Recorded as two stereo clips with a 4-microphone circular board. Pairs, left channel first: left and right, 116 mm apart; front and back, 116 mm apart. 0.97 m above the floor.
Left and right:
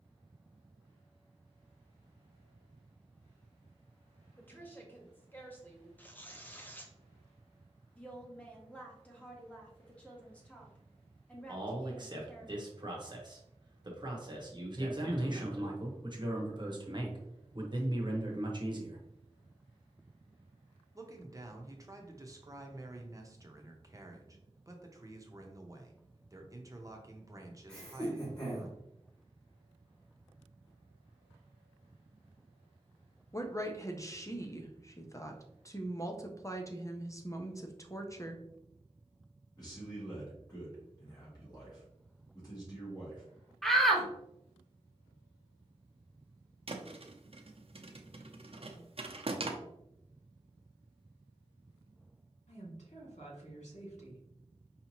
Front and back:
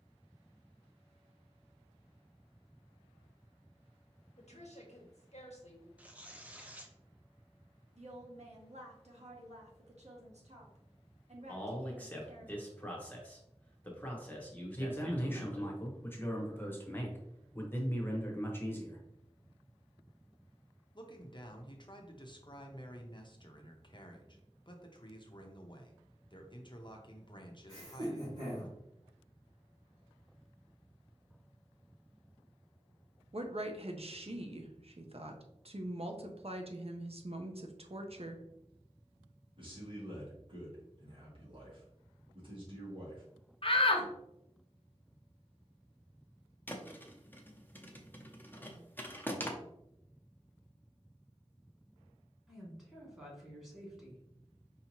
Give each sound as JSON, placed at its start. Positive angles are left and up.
{"t": 4.4, "sound": "a woman speaking", "azimuth_deg": 15, "distance_m": 1.2}
{"t": 6.0, "sound": "tearing paper", "azimuth_deg": 130, "distance_m": 0.6}
{"t": 7.9, "sound": "a woman speaking", "azimuth_deg": 170, "distance_m": 1.3}
{"t": 11.5, "sound": "a man speaking", "azimuth_deg": -70, "distance_m": 0.9}
{"t": 14.8, "sound": "a man speaking", "azimuth_deg": -65, "distance_m": 1.0}
{"t": 20.9, "sound": "a man speaking", "azimuth_deg": -35, "distance_m": 0.7}
{"t": 27.7, "sound": "laughter", "azimuth_deg": 165, "distance_m": 2.0}
{"t": 33.3, "sound": "a woman speaking", "azimuth_deg": 150, "distance_m": 0.6}
{"t": 39.6, "sound": "a man speaking", "azimuth_deg": 145, "distance_m": 1.8}
{"t": 43.6, "sound": "a shout", "azimuth_deg": 5, "distance_m": 0.8}
{"t": 46.7, "sound": "a thud", "azimuth_deg": -70, "distance_m": 0.6}
{"t": 52.5, "sound": "a woman speaking", "azimuth_deg": 95, "distance_m": 2.0}